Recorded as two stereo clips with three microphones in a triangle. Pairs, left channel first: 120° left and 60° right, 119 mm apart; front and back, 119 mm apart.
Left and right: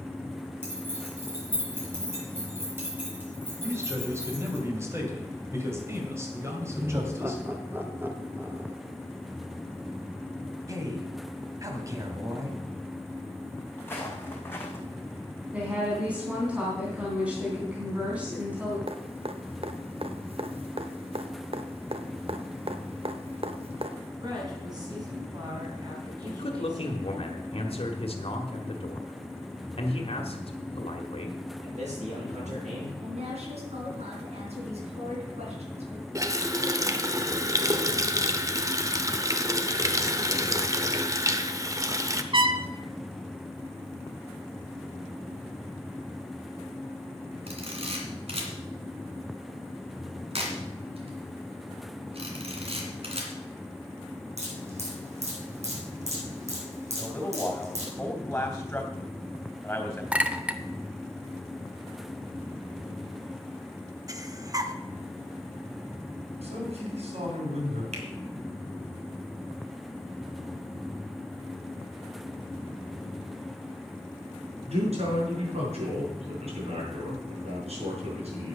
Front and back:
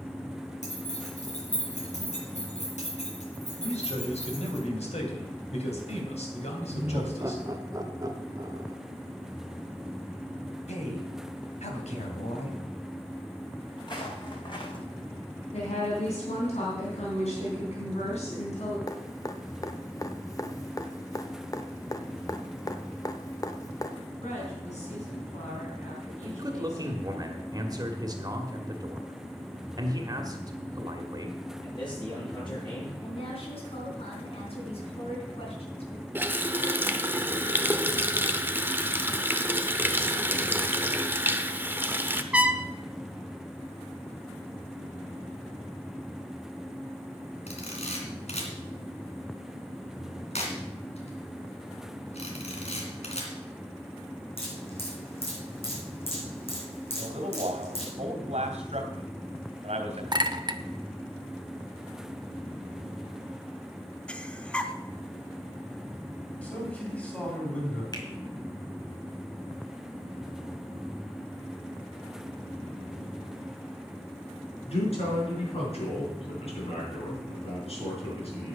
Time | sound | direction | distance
0.6 | keys jangling | 10° left | 4.5 m
3.6 | a man speaking | 5° left | 2.5 m
6.7 | laughter | 130° right | 1.3 m
10.7 | a man speaking | straight ahead | 2.5 m
13.8 | footsteps | 50° left | 2.5 m
15.5 | a woman speaking | 20° left | 3.5 m
18.9 | dripping | 55° right | 0.7 m
24.2 | a woman speaking | 5° right | 4.5 m
26.2 | a man speaking | 130° left | 1.3 m
31.6 | a man speaking | 50° right | 7 m
33.0 | a woman speaking | 35° right | 4 m
36.1 | a running tap | 110° right | 0.7 m
42.3 | a trumpet | 100° right | 0.9 m
47.5 | a camera shutter | 25° right | 2.5 m
54.4 | dripping | 40° right | 5.5 m
57.0 | a man speaking | 165° right | 2.5 m
60.1 | a clink | 135° right | 0.7 m
64.1 | breathing | 70° right | 0.7 m
66.4 | a man speaking | 80° right | 3.5 m
67.9 | a finger snap | 55° right | 2.0 m
74.7 | a man speaking | 35° right | 5.5 m